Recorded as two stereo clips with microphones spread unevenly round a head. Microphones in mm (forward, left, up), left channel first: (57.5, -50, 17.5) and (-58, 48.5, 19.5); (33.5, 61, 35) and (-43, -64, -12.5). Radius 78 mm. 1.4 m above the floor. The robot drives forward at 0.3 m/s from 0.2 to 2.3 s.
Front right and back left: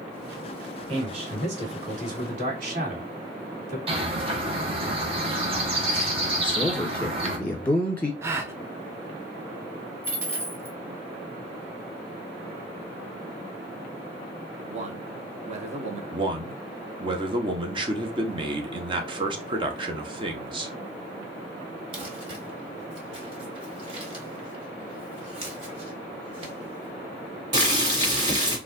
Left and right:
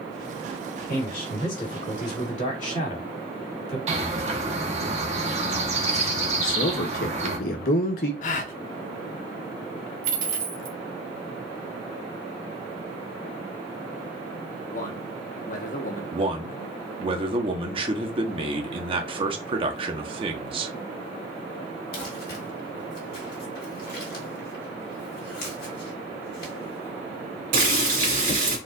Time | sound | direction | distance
0.9 | a man speaking | 85° left | 1.8 m
3.9 | a bird | 165° right | 1.0 m
6.4 | a man speaking | 40° left | 1.3 m
8.2 | a gasp | 65° left | 0.5 m
10.0 | a dropped coin | 155° right | 0.9 m
14.7 | a man speaking | 100° left | 0.9 m
16.1 | a man speaking | 165° right | 0.9 m
21.9 | crumpling | 85° left | 1.6 m
27.5 | boiling | 165° right | 2 m